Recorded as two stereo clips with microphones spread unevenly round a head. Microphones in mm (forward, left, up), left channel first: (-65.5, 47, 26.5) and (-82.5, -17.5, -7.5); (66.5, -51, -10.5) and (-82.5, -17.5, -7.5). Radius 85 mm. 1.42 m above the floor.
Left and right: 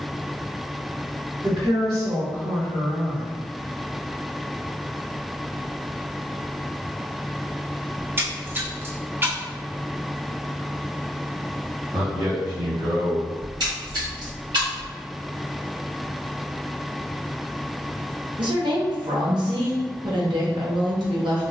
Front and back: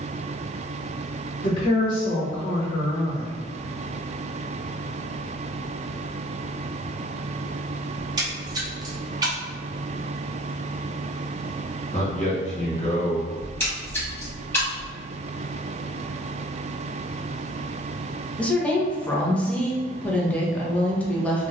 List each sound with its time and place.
1.4 s a woman speaking: 55° right, 1.2 m
7.9 s a splash: 175° left, 0.8 m
11.9 s a man speaking: 55° right, 1.4 m
13.4 s a splash: 85° right, 1.6 m
18.4 s a woman speaking: 95° right, 0.9 m